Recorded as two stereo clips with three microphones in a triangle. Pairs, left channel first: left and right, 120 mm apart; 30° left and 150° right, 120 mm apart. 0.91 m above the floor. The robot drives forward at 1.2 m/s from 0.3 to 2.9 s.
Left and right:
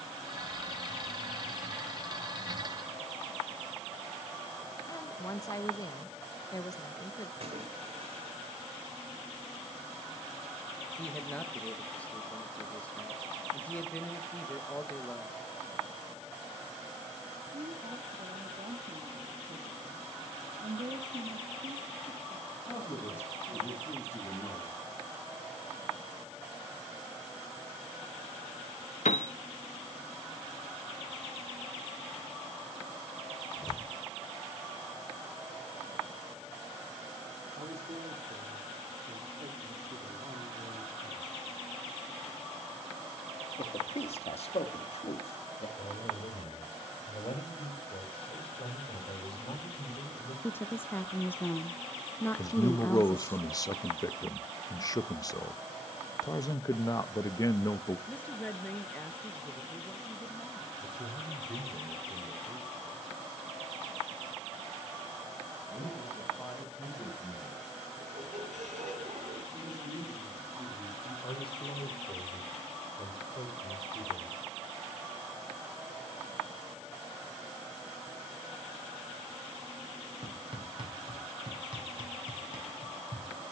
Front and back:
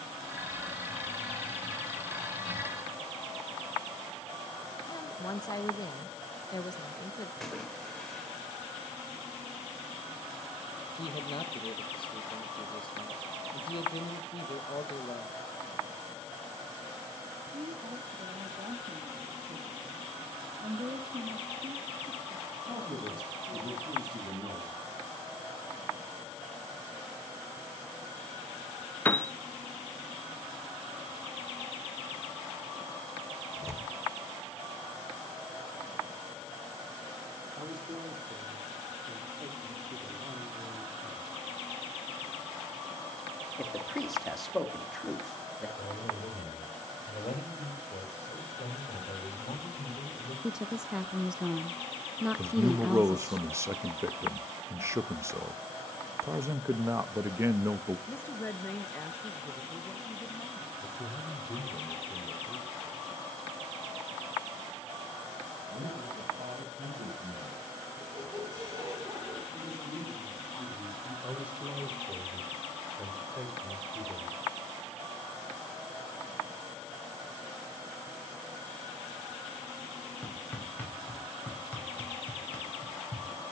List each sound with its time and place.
4.9 s a woman speaking: 55° left, 0.8 m
7.4 s a splash: 55° right, 2.5 m
11.0 s a man speaking: 15° left, 1.1 m
17.5 s a woman speaking: 115° right, 1.9 m
22.7 s a man speaking: 165° left, 6 m
29.1 s a piano: 105° left, 0.6 m
33.6 s tearing paper: 145° left, 2 m
37.6 s a man speaking: 105° right, 3 m
43.6 s a man speaking: 120° left, 1.7 m
45.8 s a man speaking: 55° left, 3 m
50.4 s a woman speaking: 135° left, 0.6 m
52.4 s a man speaking: 145° left, 0.6 m
58.1 s a woman speaking: 50° left, 0.8 m
60.8 s a man speaking: 40° right, 3.5 m
65.7 s a man speaking: straight behind, 5.5 m
68.0 s a squeak: 90° right, 7 m
69.5 s a man speaking: 40° right, 6.5 m
71.2 s a man speaking: 135° left, 3 m
80.2 s hammering: 45° right, 4 m